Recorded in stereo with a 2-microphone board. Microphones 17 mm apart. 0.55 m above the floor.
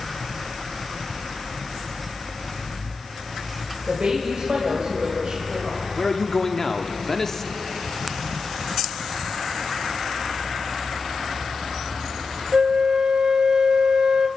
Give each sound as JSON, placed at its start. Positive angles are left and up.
{"t": 3.9, "sound": "a woman speaking", "side_deg": -70, "distance_m": 2.5}
{"t": 6.0, "sound": "a man speaking", "side_deg": 20, "distance_m": 0.8}
{"t": 12.5, "sound": "a flute", "side_deg": -65, "distance_m": 0.7}